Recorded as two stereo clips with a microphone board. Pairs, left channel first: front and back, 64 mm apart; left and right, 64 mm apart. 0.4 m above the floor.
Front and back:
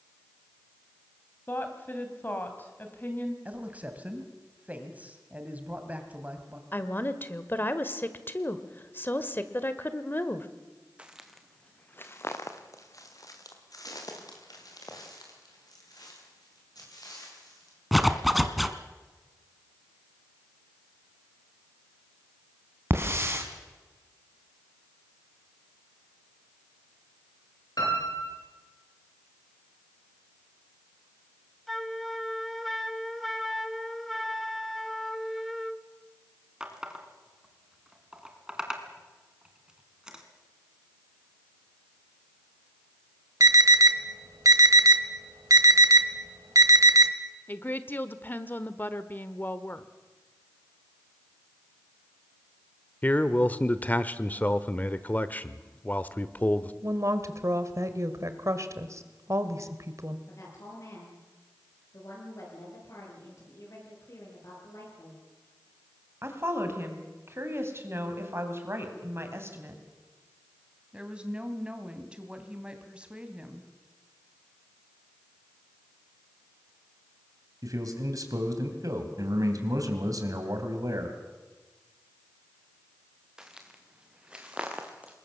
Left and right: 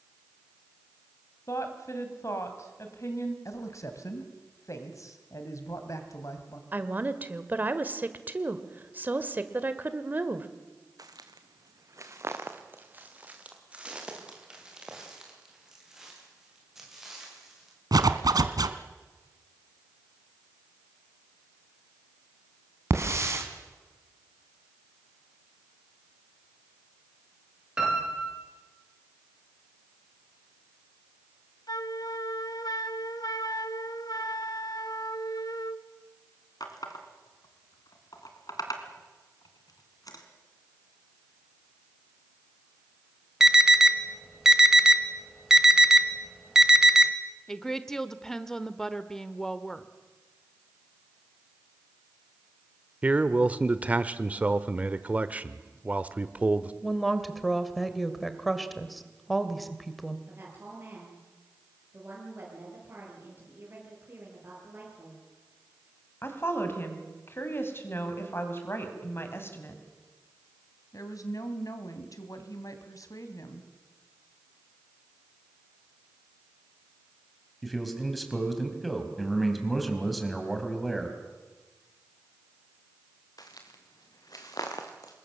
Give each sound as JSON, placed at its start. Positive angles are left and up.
{"t": 1.5, "sound": "a woman speaking", "azimuth_deg": 55, "distance_m": 3.0}
{"t": 3.5, "sound": "a man speaking", "azimuth_deg": 115, "distance_m": 2.0}
{"t": 6.7, "sound": "a woman speaking", "azimuth_deg": -40, "distance_m": 1.4}
{"t": 11.0, "sound": "footsteps", "azimuth_deg": -105, "distance_m": 1.7}
{"t": 17.9, "sound": "a zipper", "azimuth_deg": -90, "distance_m": 1.2}
{"t": 22.9, "sound": "a hiss", "azimuth_deg": -130, "distance_m": 3.0}
{"t": 27.8, "sound": "a piano", "azimuth_deg": -15, "distance_m": 7.0}
{"t": 31.7, "sound": "a flute", "azimuth_deg": 90, "distance_m": 1.0}
{"t": 36.6, "sound": "a running tap", "azimuth_deg": 105, "distance_m": 2.5}
{"t": 43.4, "sound": "an alarm", "azimuth_deg": -170, "distance_m": 1.3}
{"t": 47.5, "sound": "a woman speaking", "azimuth_deg": 15, "distance_m": 1.0}
{"t": 53.0, "sound": "a man speaking", "azimuth_deg": -45, "distance_m": 1.1}
{"t": 56.8, "sound": "a woman speaking", "azimuth_deg": 180, "distance_m": 1.8}
{"t": 60.3, "sound": "a woman speaking", "azimuth_deg": -35, "distance_m": 9.0}
{"t": 66.2, "sound": "a woman speaking", "azimuth_deg": 135, "distance_m": 3.5}
{"t": 70.9, "sound": "a woman speaking", "azimuth_deg": 110, "distance_m": 2.5}
{"t": 77.6, "sound": "a man speaking", "azimuth_deg": 180, "distance_m": 3.0}
{"t": 83.4, "sound": "footsteps", "azimuth_deg": 100, "distance_m": 2.5}